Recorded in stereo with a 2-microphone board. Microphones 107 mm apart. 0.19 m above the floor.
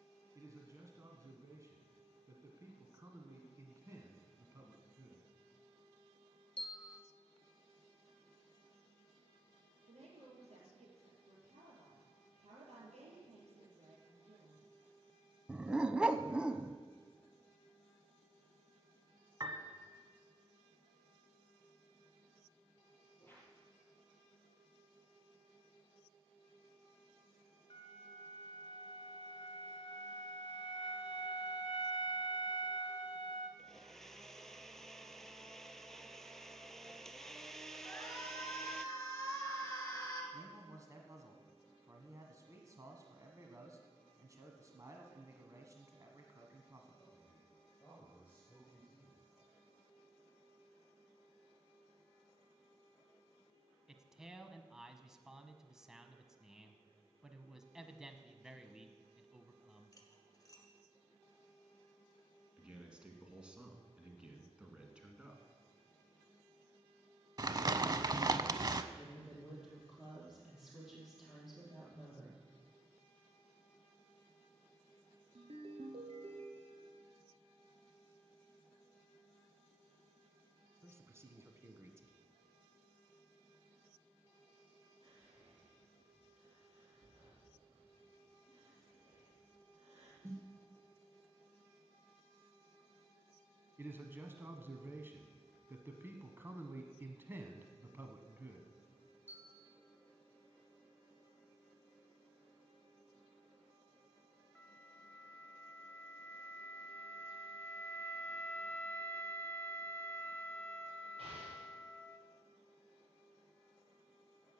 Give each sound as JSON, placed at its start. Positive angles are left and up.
{"t": 0.3, "sound": "a man speaking", "side_deg": -30, "distance_m": 1.6}
{"t": 6.6, "sound": "a bell", "side_deg": 50, "distance_m": 0.8}
{"t": 9.9, "sound": "a woman speaking", "side_deg": -70, "distance_m": 5.5}
{"t": 15.5, "sound": "a dog barking", "side_deg": -10, "distance_m": 0.6}
{"t": 19.4, "sound": "a piano", "side_deg": -30, "distance_m": 1.2}
{"t": 23.2, "sound": "a whoosh", "side_deg": 20, "distance_m": 5.0}
{"t": 27.7, "sound": "a flute", "side_deg": 50, "distance_m": 1.4}
{"t": 33.6, "sound": "a blender", "side_deg": 5, "distance_m": 0.8}
{"t": 37.9, "sound": "a shout", "side_deg": 15, "distance_m": 2.5}
{"t": 40.3, "sound": "a man speaking", "side_deg": -30, "distance_m": 1.5}
{"t": 47.0, "sound": "a man speaking", "side_deg": 20, "distance_m": 3.0}
{"t": 53.9, "sound": "a man speaking", "side_deg": -5, "distance_m": 1.0}
{"t": 59.9, "sound": "cutlery clinking", "side_deg": 30, "distance_m": 1.6}
{"t": 62.6, "sound": "a man speaking", "side_deg": -10, "distance_m": 2.0}
{"t": 67.4, "sound": "crumpling", "side_deg": -35, "distance_m": 0.6}
{"t": 68.9, "sound": "a woman speaking", "side_deg": -5, "distance_m": 5.0}
{"t": 75.3, "sound": "a ringtone", "side_deg": -60, "distance_m": 2.0}
{"t": 80.8, "sound": "a man speaking", "side_deg": -25, "distance_m": 1.4}
{"t": 85.0, "sound": "whispering", "side_deg": -65, "distance_m": 6.5}
{"t": 90.2, "sound": "a snare drum", "side_deg": -25, "distance_m": 3.0}
{"t": 93.8, "sound": "a man speaking", "side_deg": -20, "distance_m": 1.1}
{"t": 99.3, "sound": "a bell", "side_deg": 20, "distance_m": 2.0}
{"t": 104.5, "sound": "a flute", "side_deg": 15, "distance_m": 0.9}
{"t": 111.2, "sound": "an explosion", "side_deg": -55, "distance_m": 7.0}